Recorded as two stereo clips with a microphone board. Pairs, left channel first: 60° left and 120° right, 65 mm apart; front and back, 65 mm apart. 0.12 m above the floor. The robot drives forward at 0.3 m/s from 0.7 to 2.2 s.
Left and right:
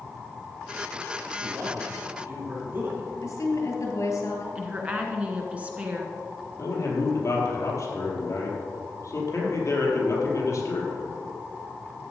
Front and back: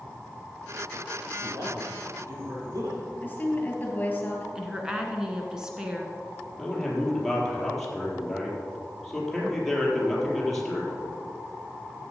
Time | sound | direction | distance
1.4 | a man speaking | 170° right | 4 m
3.2 | a woman speaking | 60° left | 2.5 m
4.5 | a woman speaking | 125° right | 1.6 m
6.6 | a man speaking | 90° left | 3.5 m